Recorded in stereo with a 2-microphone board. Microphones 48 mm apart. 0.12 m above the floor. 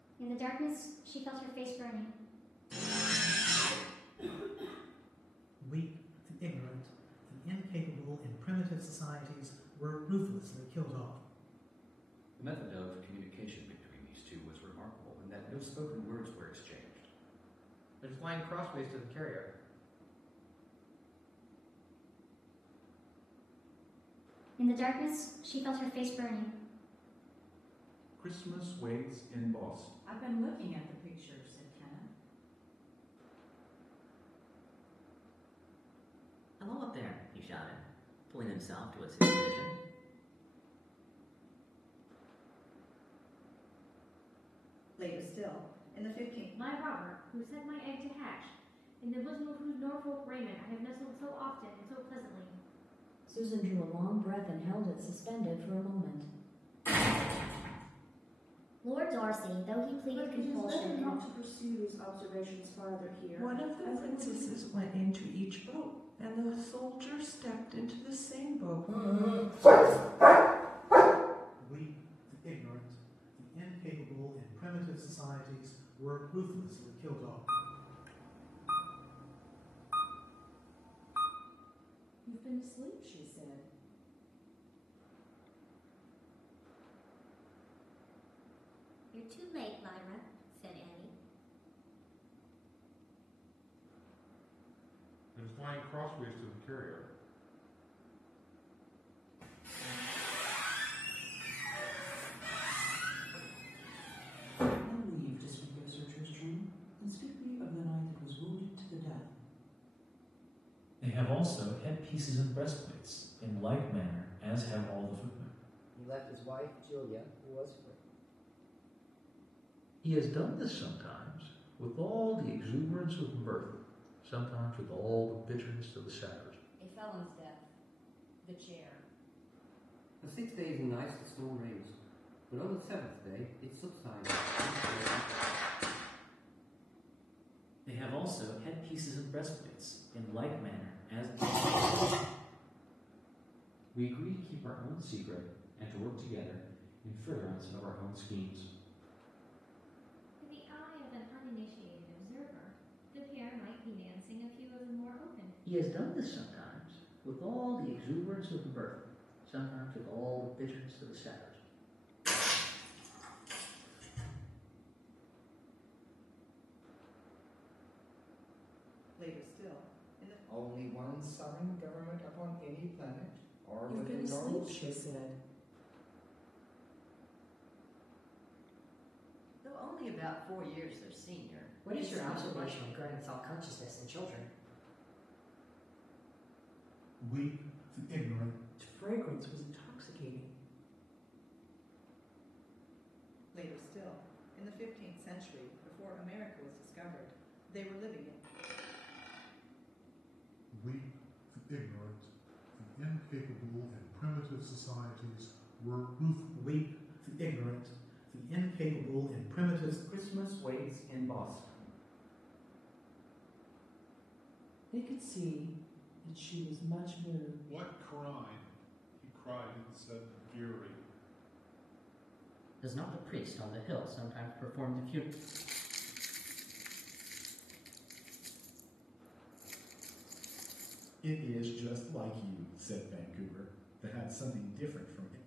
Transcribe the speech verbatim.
In the darkness, she felt her face burning. Weak and ignorant and incapable in primitive societies were ruthlessly killed off. The method of communication between these two was remarkable in that no spoken words were exchanged. They're flying crossways to the carrier. In the darkness, she felt her face burning. Christmas waits in Boston. I've been looking at the picture, said Kenneth. Hello up there, he shouted, pulling himself to a safe position. Later still, in the fifteenth. My Robert, who set my egg to hatch, in the bosom of whose Norfolk raiment I have nestled so often and so pleasantly. Susan drew a long breath and held it suspended for a moment. Lord Darcy, though he pleaded compulsion, and not to pursue these observations farther here. One of the princesses went into each boat, and the soldier stepped into the same boat. Weak, ignorant, and incapable in primitive societies were ruthlessly killed off. You've been asleep, she said. You're too late, Lyra, said Annie. They're flying crossways to the carrier. I leave to speak of Sir Tristram, and speak me of the knight that was wounded to the death. They have also headpieces and breastplates, in like manner as have all the footmen. He left his wife, Julia, who was free. He has done this sometimes with all the exuberance of mirth, sometimes with all the bitterness of the satyrs. A felon's death, the chair. For six days and nights the storm raged, but on the seventh day it subsided. They have also headpieces and breastplates, in like manner as we agree to keep our own secret and to work together in furtherance of our own schemes. In the eye of an uninitiated observer, the pair might be dancing a few of them more open. He has done this sometimes with all the exuberance of mirth, sometimes with all the bitterness of the satyrs. Later still, only one sovereign government upon any planet, or You've been asleep, she said. Though only about four years their senior. What is your observation regarding self-consciousness in children? Weak and ignorant. Its fragrance was intoxicating. Later still, in the fifteenth century, before America was discovered, they were living in weak, ignorant, and incapable in primitive societies were ruthless. Weak, ignorant, and incapable in primitive. Christmas waits in Boston. They could see that she was much moved. What crime? He cried in sudden fury. Does not the priest on the hill sometimes perform the funeral? It is just like you, said Vancouver, to have something different from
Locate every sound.
0.2 s a woman speaking: 50° left (ahead or behind), 2 m
2.7 s a zipper: 5° right (ahead or behind), 1.3 m
4.2 s a cough: 30° right (ahead or behind), 2.5 m
5.6 s a man speaking: 10° right (ahead or behind), 1.3 m
12.4 s a man speaking: 35° right (ahead or behind), 1.4 m
18.0 s a man speaking: 20° right (ahead or behind), 1.3 m
24.6 s a woman speaking: centre (ahead or behind), 1.9 m
28.2 s a man speaking: 15° right (ahead or behind), 1.5 m
30.1 s a woman speaking: 35° right (ahead or behind), 1.6 m
36.6 s a man speaking: centre (ahead or behind), 1.3 m
39.2 s a guitar: 40° right (ahead or behind), 1.1 m
45.0 s a woman speaking: 35° left (ahead or behind), 1.4 m
46.6 s a woman speaking: 20° right (ahead or behind), 1.6 m
53.3 s a woman speaking: 25° right (ahead or behind), 2.5 m
56.9 s a door slam: 65° left (ahead or behind), 3.5 m
58.8 s a woman speaking: 5° right (ahead or behind), 1.8 m
60.1 s a woman speaking: 40° left (ahead or behind), 1.4 m
63.4 s a woman speaking: 15° right (ahead or behind), 1.1 m
68.9 s a dog barking: 10° right (ahead or behind), 2.5 m
71.6 s a man speaking: 20° left (ahead or behind), 2 m
77.5 s a camera shutter: 70° right (ahead or behind), 0.9 m
82.3 s a woman speaking: centre (ahead or behind), 2.5 m
89.1 s a woman speaking: centre (ahead or behind), 1.1 m
95.4 s a man speaking: 35° left (ahead or behind), 1.7 m
99.4 s a squeak: 40° left (ahead or behind), 2 m
104.8 s a woman speaking: 60° left (ahead or behind), 3 m
111.0 s a man speaking: 10° right (ahead or behind), 3 m
116.0 s a man speaking: 70° left (ahead or behind), 3.5 m
120.0 s a man speaking: 10° left (ahead or behind), 1.2 m
126.8 s a woman speaking: 30° right (ahead or behind), 2.5 m
130.2 s a man speaking: 50° right (ahead or behind), 1.9 m
134.2 s a whoosh: 45° left (ahead or behind), 1.2 m
137.9 s a man speaking: 15° left (ahead or behind), 1.9 m
141.4 s a rattle: 60° left (ahead or behind), 2.5 m
143.9 s a man speaking: 35° left (ahead or behind), 1.8 m
150.4 s a woman speaking: 35° right (ahead or behind), 2.5 m
155.7 s a man speaking: 25° right (ahead or behind), 1.4 m
162.2 s a splash: 10° left (ahead or behind), 1.8 m
169.2 s a woman speaking: 25° right (ahead or behind), 1.6 m
170.5 s a man speaking: 20° right (ahead or behind), 3 m
173.9 s a woman speaking: 10° left (ahead or behind), 1.1 m
179.6 s a woman speaking: 10° right (ahead or behind), 1.6 m
181.8 s a man speaking: centre (ahead or behind), 1.5 m
187.2 s a man speaking: 5° left (ahead or behind), 3 m
188.8 s a woman speaking: 30° left (ahead or behind), 1.5 m
193.5 s a woman speaking: 15° left (ahead or behind), 1.6 m
198.4 s a dropped coin: 70° left (ahead or behind), 1.0 m
200.7 s a man speaking: 35° left (ahead or behind), 2 m
206.6 s a man speaking: centre (ahead or behind), 1.5 m
210.1 s a man speaking: 60° left (ahead or behind), 3 m
214.9 s a woman speaking: 5° right (ahead or behind), 2.5 m
217.7 s a man speaking: 20° right (ahead or behind), 2 m
222.8 s a man speaking: 20° left (ahead or behind), 1.3 m
225.3 s crumpling: 10° left (ahead or behind), 0.5 m
231.2 s a man speaking: 20° right (ahead or behind), 1.2 m